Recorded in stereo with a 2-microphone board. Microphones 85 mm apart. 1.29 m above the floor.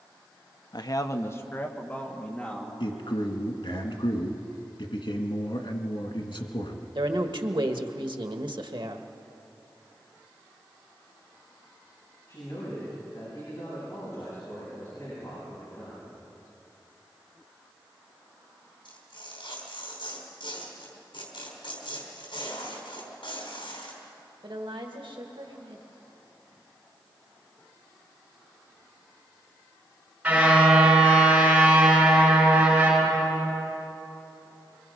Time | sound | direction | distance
0.7 | a man speaking | 55° left (ahead or behind) | 0.8 m
2.8 | a man speaking | 75° left (ahead or behind) | 2 m
7.0 | a woman speaking | 70° right (ahead or behind) | 1.3 m
12.3 | a man speaking | 40° left (ahead or behind) | 8.5 m
18.9 | tearing paper | 90° left | 4.5 m
24.4 | a woman speaking | 75° right (ahead or behind) | 1.8 m
30.2 | a car horn | 20° right (ahead or behind) | 9 m